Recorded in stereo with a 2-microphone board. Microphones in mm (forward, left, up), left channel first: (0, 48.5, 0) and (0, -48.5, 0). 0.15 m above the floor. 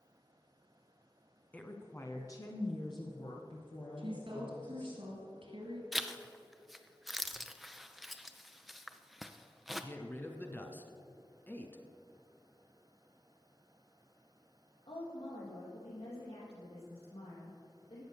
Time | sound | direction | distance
1.5 | a woman speaking | 15° left (ahead or behind) | 1.3 m
4.0 | a woman speaking | 60° right (ahead or behind) | 3 m
5.9 | a zipper | centre (ahead or behind) | 0.7 m
9.8 | a man speaking | 20° left (ahead or behind) | 1.5 m
14.9 | a woman speaking | 75° left (ahead or behind) | 6 m